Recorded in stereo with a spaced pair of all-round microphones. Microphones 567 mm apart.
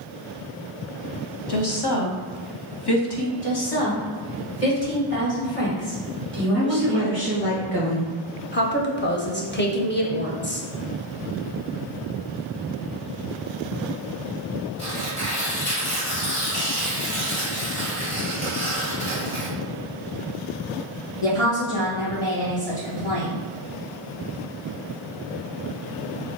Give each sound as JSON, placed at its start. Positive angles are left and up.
{"t": 1.5, "sound": "a woman speaking", "side_deg": 45, "distance_m": 0.7}
{"t": 3.4, "sound": "a woman speaking", "side_deg": 80, "distance_m": 1.5}
{"t": 6.5, "sound": "a woman speaking", "side_deg": -20, "distance_m": 0.7}
{"t": 8.5, "sound": "a woman speaking", "side_deg": 20, "distance_m": 0.6}
{"t": 14.8, "sound": "tearing paper", "side_deg": 40, "distance_m": 1.8}
{"t": 21.2, "sound": "a woman speaking", "side_deg": 85, "distance_m": 1.8}